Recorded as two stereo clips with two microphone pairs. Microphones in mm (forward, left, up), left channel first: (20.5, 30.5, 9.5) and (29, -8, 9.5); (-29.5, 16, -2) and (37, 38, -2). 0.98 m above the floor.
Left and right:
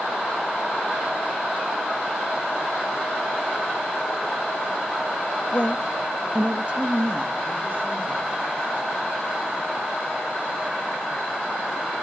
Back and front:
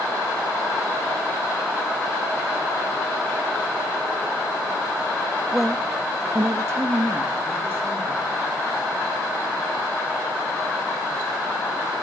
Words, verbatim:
Well, and I will tell you now.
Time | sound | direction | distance
5.5 | a woman speaking | 105° left | 0.9 m